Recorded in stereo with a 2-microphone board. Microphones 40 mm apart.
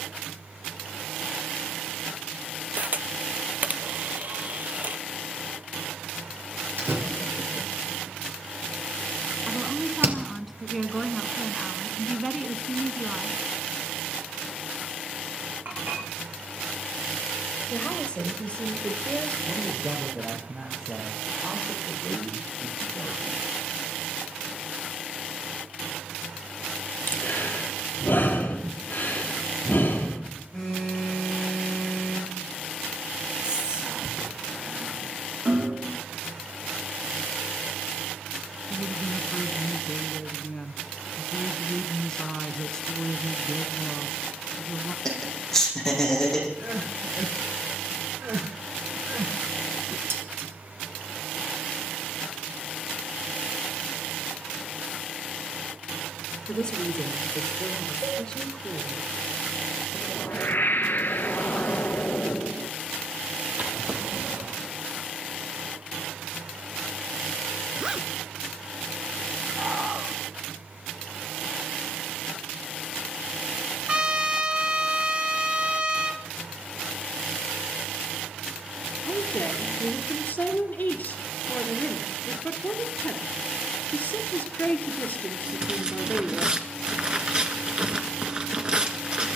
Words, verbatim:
I will only tell my aunt that we are going out for an hour and be ready as soon as you are. To Harrison, who seems to feel what is double that I cannot say, also to believe For this reason, they still have a special cool. Okay, we have been silent east for the minute, but what is happening? He set his great distance between Barbados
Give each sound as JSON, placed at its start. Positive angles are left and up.
{"t": 2.8, "sound": "a camera shutter", "side_deg": -45, "distance_m": 0.7}
{"t": 6.8, "sound": "a door slam", "side_deg": -65, "distance_m": 2.5}
{"t": 9.5, "sound": "a woman speaking", "side_deg": 0, "distance_m": 1.5}
{"t": 15.7, "sound": "dishes clattering", "side_deg": -60, "distance_m": 7.5}
{"t": 17.7, "sound": "a woman speaking", "side_deg": 35, "distance_m": 1.6}
{"t": 19.5, "sound": "a man speaking", "side_deg": -15, "distance_m": 4.0}
{"t": 21.9, "sound": "a man speaking", "side_deg": 25, "distance_m": 4.0}
{"t": 27.1, "sound": "breathing", "side_deg": 60, "distance_m": 3.0}
{"t": 30.5, "sound": "a phone buzzing", "side_deg": 15, "distance_m": 9.5}
{"t": 33.4, "sound": "whispering", "side_deg": -35, "distance_m": 4.0}
{"t": 35.5, "sound": "hammering", "side_deg": -35, "distance_m": 5.0}
{"t": 38.7, "sound": "a woman speaking", "side_deg": 20, "distance_m": 1.0}
{"t": 45.0, "sound": "laughter", "side_deg": 10, "distance_m": 6.5}
{"t": 46.6, "sound": "crying", "side_deg": -80, "distance_m": 5.0}
{"t": 50.1, "sound": "dishes clattering", "side_deg": -70, "distance_m": 2.0}
{"t": 56.5, "sound": "a woman speaking", "side_deg": 25, "distance_m": 1.8}
{"t": 58.0, "sound": "a cowbell", "side_deg": -10, "distance_m": 5.0}
{"t": 59.9, "sound": "a whoosh", "side_deg": 60, "distance_m": 0.9}
{"t": 63.6, "sound": "a drawer", "side_deg": -40, "distance_m": 2.0}
{"t": 67.8, "sound": "a zipper", "side_deg": -20, "distance_m": 0.5}
{"t": 69.5, "sound": "a scream", "side_deg": -25, "distance_m": 6.0}
{"t": 73.9, "sound": "a trumpet", "side_deg": -30, "distance_m": 1.5}
{"t": 79.0, "sound": "a woman speaking", "side_deg": 50, "distance_m": 1.9}
{"t": 85.5, "sound": "tearing paper", "side_deg": -30, "distance_m": 1.7}